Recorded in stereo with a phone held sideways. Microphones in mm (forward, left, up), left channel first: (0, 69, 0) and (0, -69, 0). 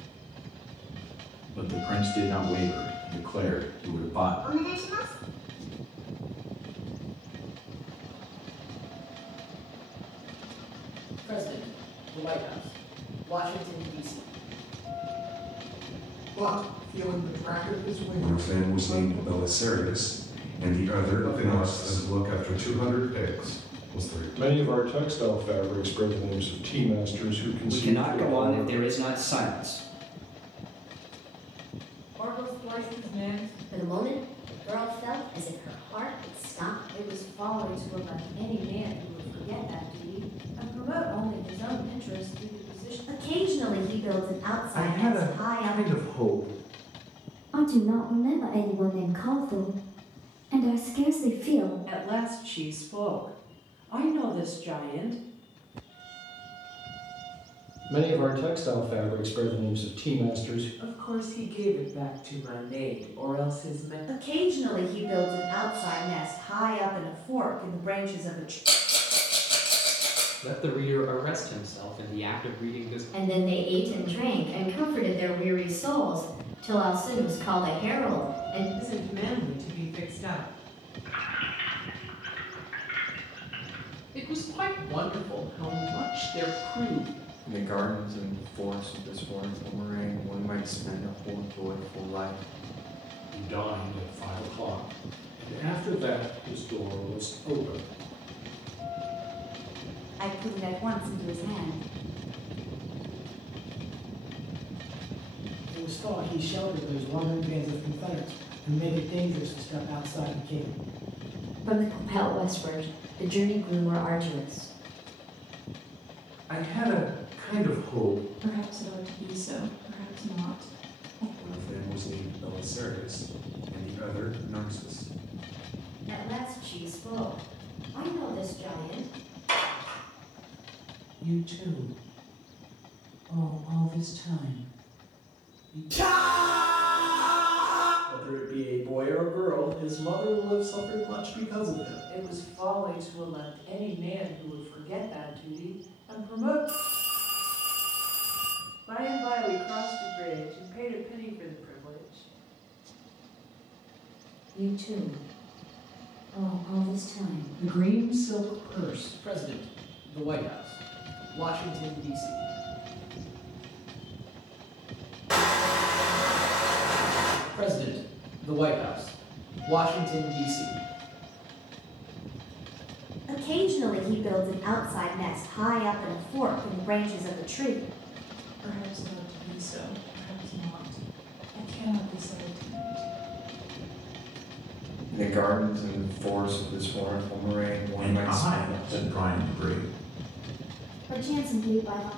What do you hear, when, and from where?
1.6 s a man speaking: 5° left (ahead or behind), 1.1 m; by 4.3 s 55° right (ahead or behind), 1.8 m
4.4 s a woman speaking: 20° right (ahead or behind), 1.4 m
11.2 s a man speaking: 15° left (ahead or behind), 1.3 m
16.4 s a woman speaking: 35° right (ahead or behind), 1.6 m
18.2 s a man speaking: 35° right (ahead or behind), 1.0 m
21.2 s a man speaking: 10° left (ahead or behind), 1.4 m
24.4 s a man speaking: 10° right (ahead or behind), 1.8 m
27.7 s a man speaking: 55° right (ahead or behind), 0.6 m
32.2 s a man speaking: 50° left (ahead or behind), 1.1 m
33.7 s a woman speaking: 55° right (ahead or behind), 1.6 m
36.9 s a woman speaking: 10° left (ahead or behind), 1.3 m
43.1 s a woman speaking: 50° right (ahead or behind), 1.0 m
44.8 s a man speaking: 20° left (ahead or behind), 0.5 m
47.5 s a woman speaking: 25° right (ahead or behind), 0.6 m
51.9 s a woman speaking: 45° right (ahead or behind), 0.8 m
57.9 s a man speaking: 40° right (ahead or behind), 0.8 m
60.8 s a woman speaking: 15° left (ahead or behind), 0.9 m
64.1 s a woman speaking: 65° right (ahead or behind), 0.7 m
68.7 s a rattle: 35° left (ahead or behind), 0.7 m
70.4 s a man speaking: 50° left (ahead or behind), 0.6 m
73.1 s a woman speaking: 10° left (ahead or behind), 1.4 m
78.8 s a woman speaking: 20° left (ahead or behind), 1.0 m
81.0 s keys jangling: 10° right (ahead or behind), 1.6 m
84.1 s a woman speaking: 5° left (ahead or behind), 0.9 m
87.5 s a man speaking: 30° left (ahead or behind), 0.6 m
93.3 s a man speaking: 15° right (ahead or behind), 1.6 m
100.2 s a woman speaking: 15° right (ahead or behind), 0.7 m
105.7 s a man speaking: 40° right (ahead or behind), 1.7 m
111.7 s a woman speaking: 35° right (ahead or behind), 0.8 m
116.5 s a man speaking: 30° right (ahead or behind), 1.1 m
118.4 s a woman speaking: 30° right (ahead or behind), 0.5 m
121.4 s a man speaking: 35° right (ahead or behind), 1.0 m
126.1 s a woman speaking: centre (ahead or behind), 1.2 m
129.5 s dishes clattering: 60° left (ahead or behind), 0.8 m
131.2 s a woman speaking: 15° right (ahead or behind), 2.0 m
135.9 s a scream: 65° right (ahead or behind), 1.6 m
138.1 s a man speaking: 15° right (ahead or behind), 1.5 m
142.1 s a woman speaking: 50° right (ahead or behind), 1.5 m
146.7 s a phone ringing: 5° right (ahead or behind), 1.2 m
148.9 s a woman speaking: 10° right (ahead or behind), 1.2 m
154.5 s a woman speaking: centre (ahead or behind), 1.4 m
157.6 s a woman speaking: centre (ahead or behind), 1.9 m
159.1 s a man speaking: centre (ahead or behind), 0.7 m
165.3 s crushing: 5° right (ahead or behind), 0.7 m
167.5 s a man speaking: 45° right (ahead or behind), 1.3 m
173.3 s a woman speaking: 5° left (ahead or behind), 0.7 m
178.6 s a woman speaking: 10° right (ahead or behind), 1.8 m
185.1 s a man speaking: 50° right (ahead or behind), 1.1 m
188.0 s a man speaking: 30° right (ahead or behind), 1.5 m
191.1 s a woman speaking: 30° left (ahead or behind), 0.6 m